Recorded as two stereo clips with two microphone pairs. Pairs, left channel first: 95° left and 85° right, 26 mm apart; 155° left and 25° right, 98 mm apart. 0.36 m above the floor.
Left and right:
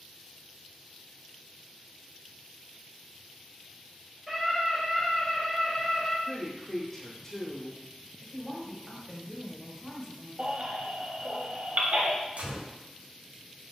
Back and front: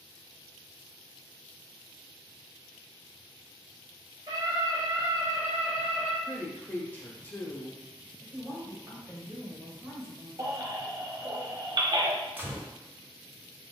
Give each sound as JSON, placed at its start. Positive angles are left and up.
{"t": 4.3, "sound": "a scream", "azimuth_deg": -5, "distance_m": 1.5}
{"t": 6.3, "sound": "a woman speaking", "azimuth_deg": 120, "distance_m": 0.9}
{"t": 8.2, "sound": "a woman speaking", "azimuth_deg": 5, "distance_m": 1.1}
{"t": 10.4, "sound": "a baby crying", "azimuth_deg": -65, "distance_m": 0.7}
{"t": 12.4, "sound": "a gunshot", "azimuth_deg": -95, "distance_m": 0.6}